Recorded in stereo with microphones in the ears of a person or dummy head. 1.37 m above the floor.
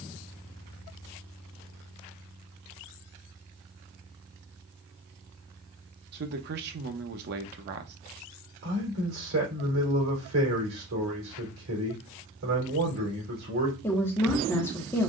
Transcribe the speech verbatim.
So the Christian woman was laid to rest. I've been set in the middle of a fairy story, said Kitty, and I'm wondering if it's worth... It was not an answer feeling.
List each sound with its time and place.
6.1 s a man speaking: 55° right (ahead or behind), 0.8 m
8.6 s a man speaking: 70° right (ahead or behind), 3.5 m
13.8 s a woman speaking: 10° left (ahead or behind), 1.3 m